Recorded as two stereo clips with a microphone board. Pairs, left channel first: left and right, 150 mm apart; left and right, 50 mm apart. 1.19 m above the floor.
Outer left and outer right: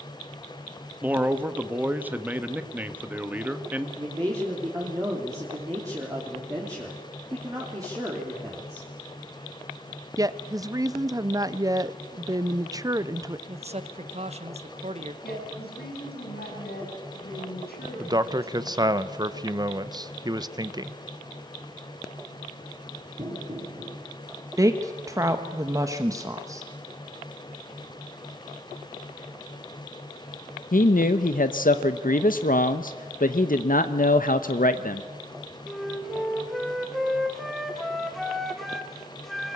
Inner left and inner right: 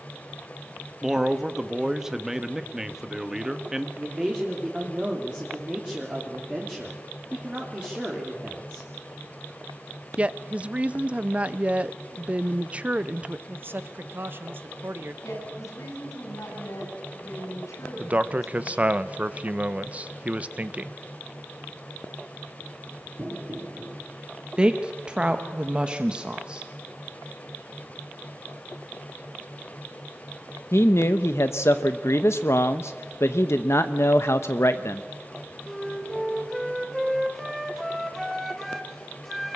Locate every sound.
1.0 s a man speaking: 10° right (ahead or behind), 1.3 m
4.0 s a man speaking: 20° right (ahead or behind), 3 m
10.2 s a woman speaking: 25° right (ahead or behind), 0.6 m
13.5 s a man speaking: 45° right (ahead or behind), 1.4 m
15.2 s a woman speaking: 85° left, 8 m
18.0 s a man speaking: 25° right (ahead or behind), 0.9 m
23.2 s knocking: 35° right (ahead or behind), 10 m
24.6 s a woman speaking: 20° right (ahead or behind), 1.0 m
30.7 s a man speaking: 60° left (ahead or behind), 0.8 m
35.7 s a flute: centre (ahead or behind), 1.9 m